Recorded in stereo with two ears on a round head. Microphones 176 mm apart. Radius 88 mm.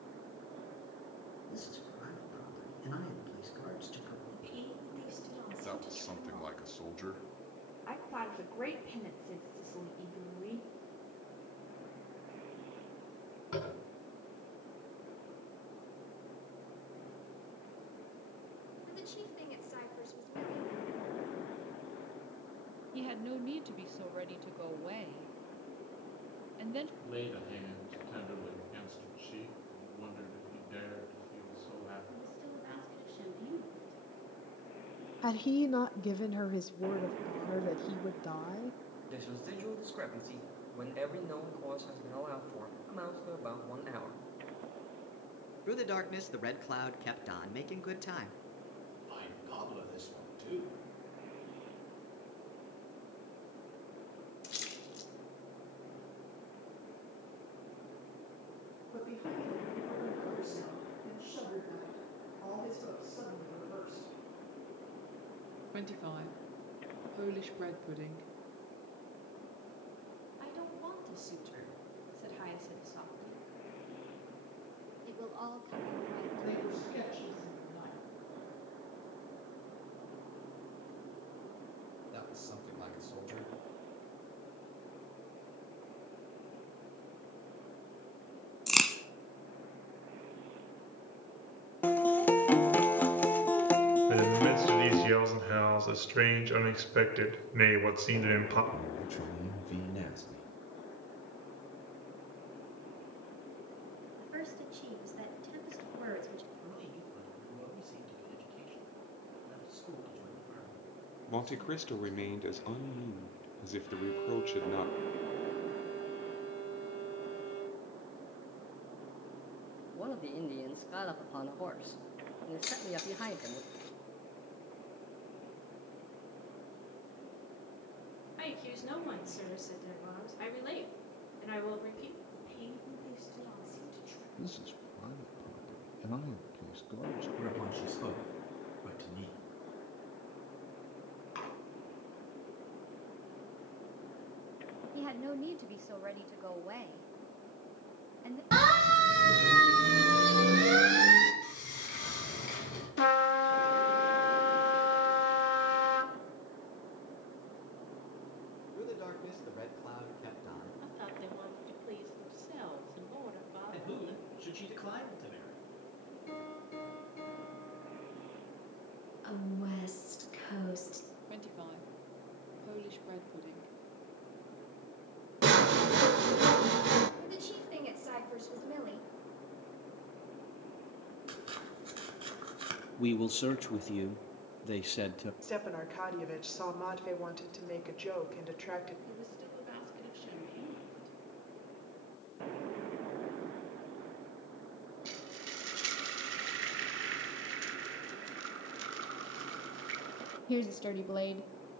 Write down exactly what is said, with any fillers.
This is private property, and I have police guards to protect. They stood on That was something like a soldier. I thought it was a great penance, said Cicely eagerly. And the chief thing at Cypress was winning. He had no need to be so ready to go away. And then laid a hand tenderly against her cheek and wondered if he dared to feel so happy. There was still a basket of champagne. Had he not given her his word of honor that he would die? This residual discrepancy, when every known course has been allowed for, amounts to about one hour. Through the darkness, the red cloud kept on, making good time. Fine goblet this one, too. But behind him, he heard another sound and shuddered at it. All his hopes suddenly reversed. twenty-five. Polish bread pudding. I don't want a suitor, said Hyacinth softly. It will all come out right. They were sketches in the night. That was something like a soldier. And house, a strange, unexpected, nay, what seemed an impossible. Tremaine V. Nasby. The first to achieve was that tempest of words which early youthhood will receive a good education. Left school to join the army. Monte Cristo remained as unmoved as if the reproach had not. One of the Indians got up upon a horse, and set me up behind him with. I accuse no one, sir, said Devil's. I relate, and I will repeat. The pavement they stood on seemed to tremble. This is private property, and I have placed guards. Whereupon she spoke, but to me. He had no need to be so ready to go away. And the darkness, the red cloud kept on. I thought they wanted to please themselves and Lord above. And who should she decline to marry? A West Coast. twenty-five. Polish bread pudding. The chief thing at Cypress was Millie. We will search with you, they said to. Stepan Arkadyevitch saw Matvey wanted to make a joke and attracted. There was still a basket of champagne left. Here's a sturdy blade.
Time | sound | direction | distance
1.5 | a man speaking | 75° left (ahead or behind) | 8 m
4.3 | a woman speaking | 45° right (ahead or behind) | 6 m
5.6 | a man speaking | 5° left (ahead or behind) | 1.3 m
7.9 | a woman speaking | 10° left (ahead or behind) | 1.9 m
13.5 | tapping | 80° left | 6.5 m
18.9 | a woman speaking | 55° left (ahead or behind) | 1.9 m
22.9 | a woman speaking | 30° right (ahead or behind) | 0.8 m
27.0 | a man speaking | 10° left (ahead or behind) | 7 m
32.1 | a woman speaking | 40° right (ahead or behind) | 4.5 m
35.2 | a woman speaking | 25° left (ahead or behind) | 0.6 m
39.1 | a man speaking | 10° right (ahead or behind) | 3.5 m
45.7 | a man speaking | 55° left (ahead or behind) | 1.1 m
48.9 | a man speaking | 25° right (ahead or behind) | 7 m
54.4 | a splash | 60° left (ahead or behind) | 2 m
58.9 | a woman speaking | 15° left (ahead or behind) | 6.5 m
65.7 | a woman speaking | 55° right (ahead or behind) | 1.2 m
70.4 | a woman speaking | 75° right (ahead or behind) | 4 m
75.0 | a woman speaking | 25° right (ahead or behind) | 1.8 m
76.4 | a man speaking | 70° left (ahead or behind) | 8.5 m
82.1 | a man speaking | 30° right (ahead or behind) | 4 m
88.7 | a crack | centre (ahead or behind) | 1.3 m
91.8 | a guitar | 10° left (ahead or behind) | 0.7 m
94.1 | a man speaking | 65° right (ahead or behind) | 3 m
98.7 | a man speaking | 35° left (ahead or behind) | 2 m
104.2 | a woman speaking | 75° right (ahead or behind) | 3.5 m
106.5 | a man speaking | 5° right (ahead or behind) | 7 m
111.3 | a man speaking | 35° left (ahead or behind) | 1.3 m
113.9 | a violin | 55° left (ahead or behind) | 5 m
120.0 | a man speaking | 10° left (ahead or behind) | 1.2 m
122.6 | keys jangling | 55° left (ahead or behind) | 1.2 m
128.4 | a woman speaking | 60° left (ahead or behind) | 2.5 m
132.3 | a woman speaking | 35° left (ahead or behind) | 5.5 m
134.4 | a man speaking | 30° left (ahead or behind) | 0.6 m
137.4 | a man speaking | 10° left (ahead or behind) | 4.5 m
141.3 | a splash | 65° left (ahead or behind) | 7 m
144.9 | a woman speaking | 15° right (ahead or behind) | 0.9 m
148.5 | a siren | 50° right (ahead or behind) | 3.5 m
151.4 | sawing | 45° left (ahead or behind) | 4 m
153.0 | a trumpet | 60° left (ahead or behind) | 1.5 m
158.8 | a man speaking | 20° left (ahead or behind) | 2.5 m
160.8 | a woman speaking | 40° right (ahead or behind) | 2.5 m
163.7 | a man speaking | 50° left (ahead or behind) | 6.5 m
166.3 | a piano | 35° left (ahead or behind) | 4.5 m
169.2 | a woman speaking | 70° left (ahead or behind) | 6 m
171.3 | a woman speaking | 30° right (ahead or behind) | 1.3 m
175.4 | sawing | 60° right (ahead or behind) | 0.7 m
177.2 | a woman speaking | 35° right (ahead or behind) | 3 m
181.3 | scissors | 30° right (ahead or behind) | 1.9 m
183.0 | a man speaking | 35° left (ahead or behind) | 0.7 m
185.4 | a woman speaking | 5° left (ahead or behind) | 2.5 m
189.1 | a woman speaking | 45° right (ahead or behind) | 3.5 m
195.1 | frying | 65° right (ahead or behind) | 0.9 m
200.5 | a woman speaking | 25° left (ahead or behind) | 1.0 m